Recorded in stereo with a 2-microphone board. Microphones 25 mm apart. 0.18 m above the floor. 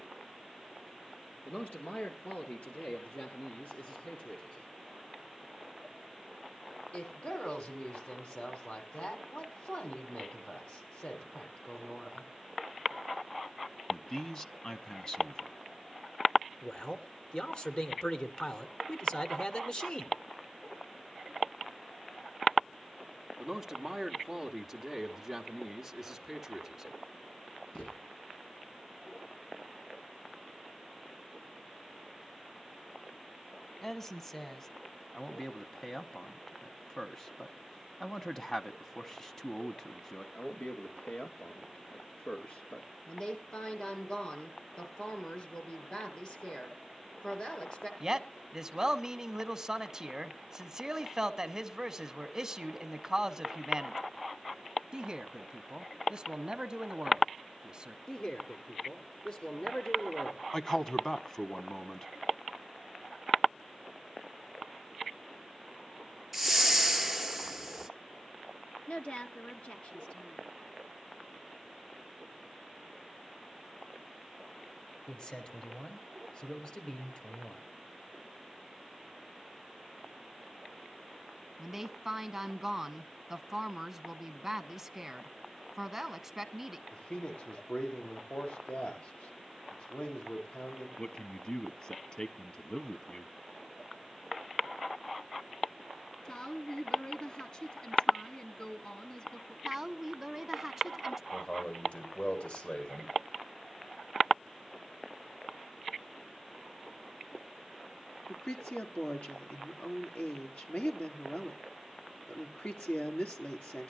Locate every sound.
1.4 s a man speaking: 55° left (ahead or behind), 4 m; by 4.7 s 65° left (ahead or behind), 5.5 m
6.9 s a woman speaking: 65° left (ahead or behind), 7.5 m
13.9 s a man speaking: 20° left (ahead or behind), 1.0 m
16.6 s a man speaking: 40° left (ahead or behind), 2.5 m
23.4 s a man speaking: 5° right (ahead or behind), 1.6 m
27.7 s a thud: 40° left (ahead or behind), 8 m
33.8 s a woman speaking: 10° left (ahead or behind), 1.3 m
35.1 s a man speaking: 15° left (ahead or behind), 1.1 m
40.4 s a man speaking: 60° left (ahead or behind), 3.5 m
43.1 s a woman speaking: 35° left (ahead or behind), 6 m
48.0 s a man speaking: 25° right (ahead or behind), 1.2 m
54.9 s a man speaking: 30° right (ahead or behind), 1.2 m
58.1 s a man speaking: 55° left (ahead or behind), 3 m
60.5 s a man speaking: 20° left (ahead or behind), 1.2 m
66.3 s a whoosh: 5° right (ahead or behind), 0.9 m
68.9 s a woman speaking: 60° left (ahead or behind), 2 m
75.1 s a man speaking: 45° left (ahead or behind), 3.5 m
81.6 s a woman speaking: 15° right (ahead or behind), 1.2 m
86.9 s a man speaking: 75° left (ahead or behind), 6.5 m
91.0 s a man speaking: 40° left (ahead or behind), 3 m
96.2 s a woman speaking: 35° left (ahead or behind), 3 m
99.6 s a woman speaking: 15° right (ahead or behind), 1.2 m
101.3 s a man speaking: 60° left (ahead or behind), 8 m
108.3 s a woman speaking: 65° left (ahead or behind), 3.5 m